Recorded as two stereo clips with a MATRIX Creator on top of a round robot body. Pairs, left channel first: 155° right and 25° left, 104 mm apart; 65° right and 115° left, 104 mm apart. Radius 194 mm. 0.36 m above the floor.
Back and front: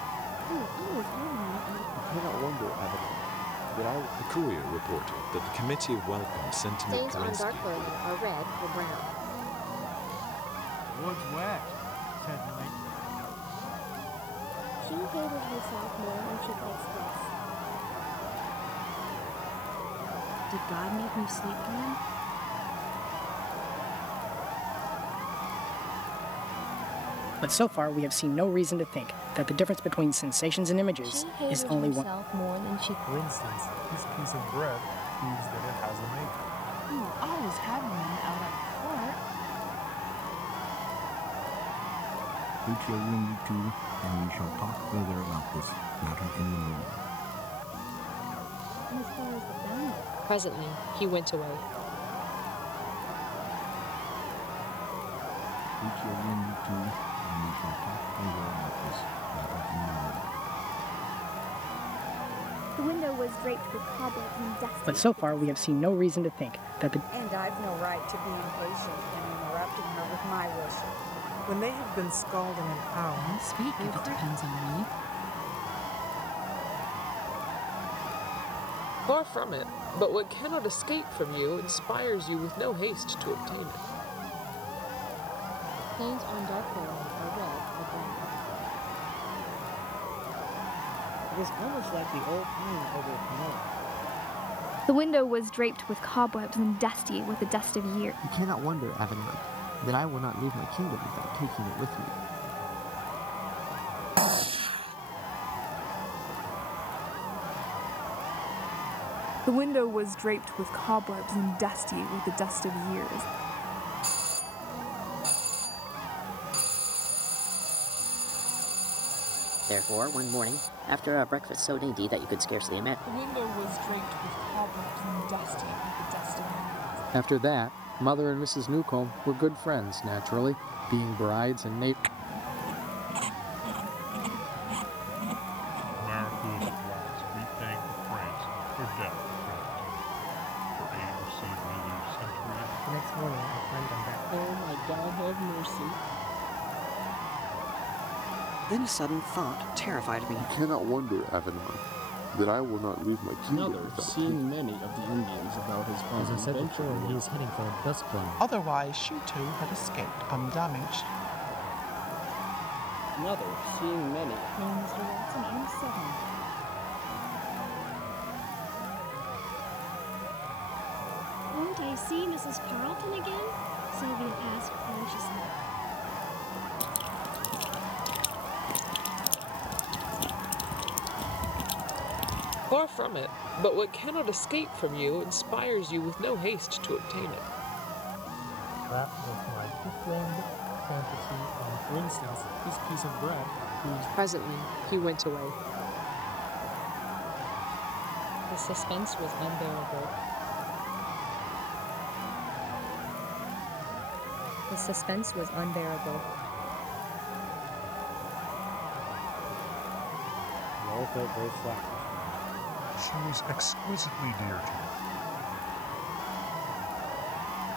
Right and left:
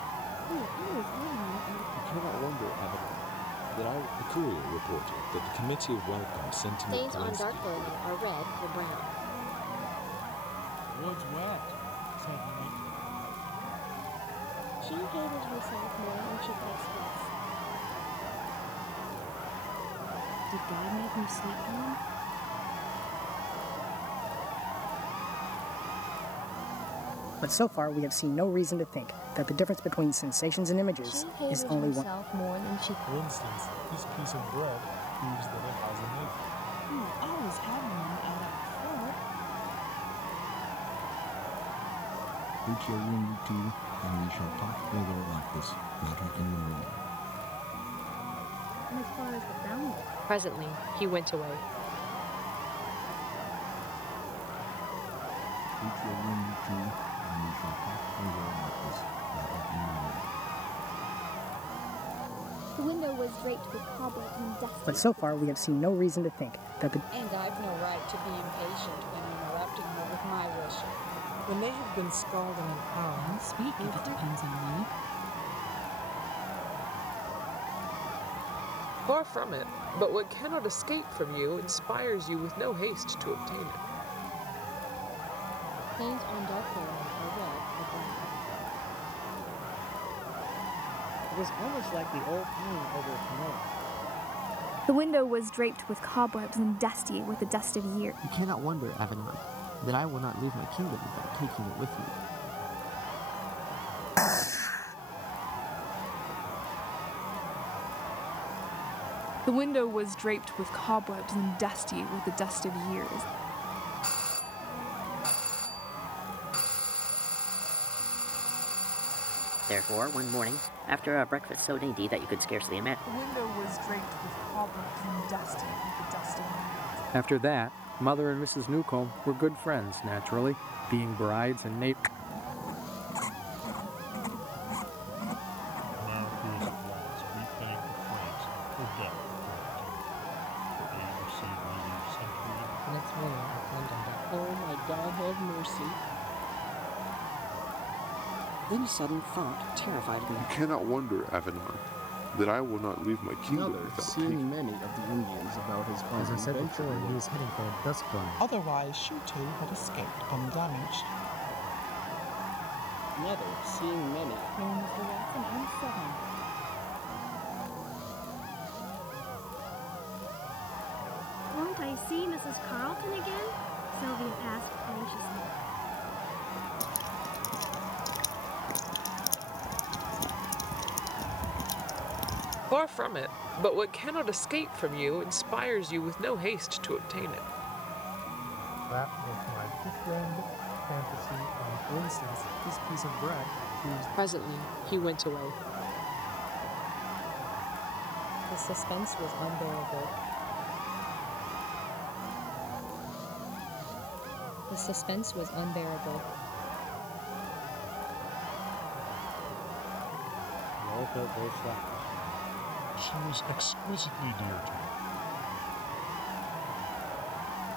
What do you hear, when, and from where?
0.5 s a woman speaking: 20° right
1.9 s a man speaking: 40° right
4.2 s a man speaking: 70° right
6.9 s a woman speaking: 30° right
10.9 s a man speaking: 85° right
14.8 s a woman speaking: 85° right
20.5 s a woman speaking: 115° left
27.4 s a man speaking: 65° right
31.0 s a woman speaking: 20° right
33.1 s a man speaking: 135° left
36.9 s a woman speaking: 60° right
42.7 s a man speaking: 45° right
48.9 s a woman speaking: 15° left
50.3 s a woman speaking: 170° right
55.8 s a man speaking: 125° right
62.8 s a woman speaking: 85° left
64.9 s a man speaking: 50° right
67.1 s a woman speaking: 85° left
71.5 s a woman speaking: 90° left
73.2 s a woman speaking: 110° left
79.1 s a woman speaking: 160° left
86.0 s a woman speaking: 25° right
91.3 s a man speaking: 15° left
94.9 s a woman speaking: 140° left
98.2 s a man speaking: 70° left
104.2 s a gunshot: 5° right
109.5 s a woman speaking: 10° left
114.0 s a doorbell: 15° left
119.7 s a man speaking: 45° left
123.1 s a woman speaking: 10° right
127.1 s a man speaking: 50° left
132.0 s a squeak: 10° right
136.0 s a man speaking: 100° left
142.9 s a man speaking: 90° right
144.3 s a woman speaking: 25° left
148.7 s a man speaking: 110° left
150.4 s a man speaking: 25° left
153.5 s a man speaking: 60° left
156.2 s a man speaking: 15° right
158.4 s a woman speaking: 75° right
163.2 s a man speaking: 80° right
164.6 s a woman speaking: 5° left
171.5 s a woman speaking: 10° left
176.8 s dripping: 120° right
182.7 s a woman speaking: 160° right
188.9 s a man speaking: 120° right
191.9 s a man speaking: 125° right
194.2 s a woman speaking: 30° right
198.5 s a woman speaking: straight ahead
204.7 s a woman speaking: 45° right
210.8 s a man speaking: 90° right
213.0 s a man speaking: 100° right